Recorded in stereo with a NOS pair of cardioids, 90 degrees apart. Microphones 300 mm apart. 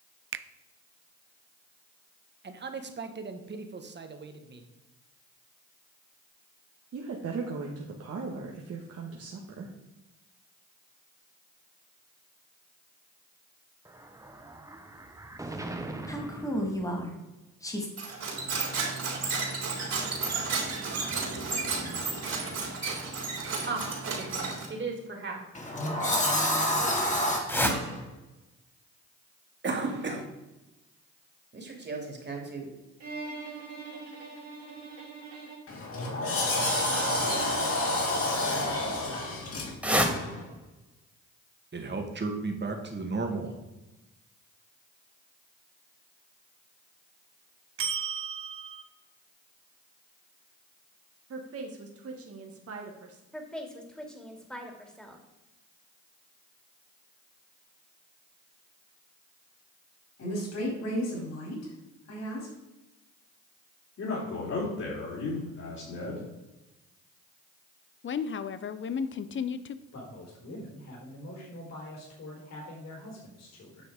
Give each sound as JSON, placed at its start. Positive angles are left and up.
{"t": 0.3, "sound": "a finger snap", "azimuth_deg": -40, "distance_m": 0.5}
{"t": 2.4, "sound": "a man speaking", "azimuth_deg": -35, "distance_m": 1.5}
{"t": 6.9, "sound": "a woman speaking", "azimuth_deg": -55, "distance_m": 1.5}
{"t": 13.8, "sound": "an explosion", "azimuth_deg": -10, "distance_m": 1.1}
{"t": 16.1, "sound": "a woman speaking", "azimuth_deg": 10, "distance_m": 2.5}
{"t": 18.0, "sound": "cutlery clinking", "azimuth_deg": -55, "distance_m": 3.5}
{"t": 23.7, "sound": "a woman speaking", "azimuth_deg": -40, "distance_m": 3.0}
{"t": 25.6, "sound": "a sliding door", "azimuth_deg": 25, "distance_m": 2.0}
{"t": 27.5, "sound": "a whoosh", "azimuth_deg": 10, "distance_m": 2.5}
{"t": 29.6, "sound": "a cough", "azimuth_deg": -40, "distance_m": 2.5}
{"t": 31.5, "sound": "a man speaking", "azimuth_deg": -35, "distance_m": 3.0}
{"t": 33.0, "sound": "a violin", "azimuth_deg": -55, "distance_m": 3.5}
{"t": 35.7, "sound": "a sliding door", "azimuth_deg": 50, "distance_m": 3.0}
{"t": 39.8, "sound": "a whoosh", "azimuth_deg": -5, "distance_m": 2.5}
{"t": 41.7, "sound": "a man speaking", "azimuth_deg": -35, "distance_m": 2.0}
{"t": 47.8, "sound": "a bell", "azimuth_deg": -45, "distance_m": 1.0}
{"t": 51.3, "sound": "a woman speaking", "azimuth_deg": -50, "distance_m": 1.7}
{"t": 53.3, "sound": "a woman speaking", "azimuth_deg": 5, "distance_m": 2.5}
{"t": 60.2, "sound": "a woman speaking", "azimuth_deg": 60, "distance_m": 5.0}
{"t": 64.0, "sound": "a man speaking", "azimuth_deg": 55, "distance_m": 4.0}
{"t": 68.0, "sound": "a woman speaking", "azimuth_deg": 40, "distance_m": 0.8}
{"t": 69.9, "sound": "a man speaking", "azimuth_deg": 60, "distance_m": 4.5}